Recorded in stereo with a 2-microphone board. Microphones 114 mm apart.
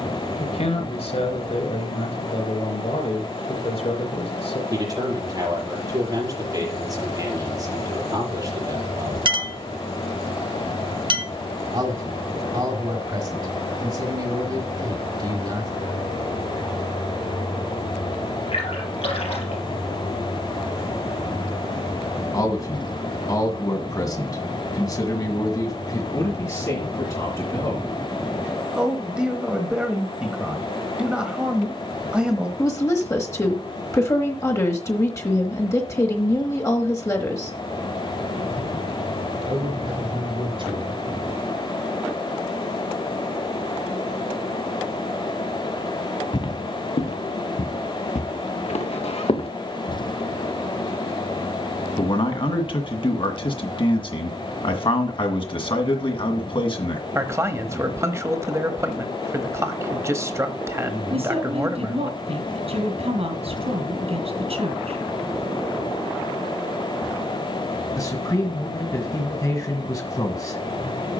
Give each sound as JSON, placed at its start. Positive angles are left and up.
{"t": 0.4, "sound": "a man speaking", "side_deg": 70, "distance_m": 3.0}
{"t": 4.7, "sound": "a man speaking", "side_deg": -35, "distance_m": 5.5}
{"t": 9.2, "sound": "a clink", "side_deg": -40, "distance_m": 0.7}
{"t": 11.7, "sound": "a man speaking", "side_deg": -40, "distance_m": 1.7}
{"t": 18.5, "sound": "a splash", "side_deg": 60, "distance_m": 3.0}
{"t": 22.3, "sound": "a man speaking", "side_deg": 30, "distance_m": 2.0}
{"t": 26.1, "sound": "a man speaking", "side_deg": 30, "distance_m": 5.5}
{"t": 28.7, "sound": "a man speaking", "side_deg": -10, "distance_m": 1.5}
{"t": 32.6, "sound": "a woman speaking", "side_deg": 25, "distance_m": 1.1}
{"t": 39.5, "sound": "a man speaking", "side_deg": -50, "distance_m": 5.5}
{"t": 46.3, "sound": "footsteps", "side_deg": 50, "distance_m": 1.3}
{"t": 52.0, "sound": "a man speaking", "side_deg": 50, "distance_m": 1.9}
{"t": 57.1, "sound": "a man speaking", "side_deg": -25, "distance_m": 0.9}
{"t": 61.1, "sound": "a woman speaking", "side_deg": -65, "distance_m": 3.0}
{"t": 68.0, "sound": "a man speaking", "side_deg": 30, "distance_m": 1.6}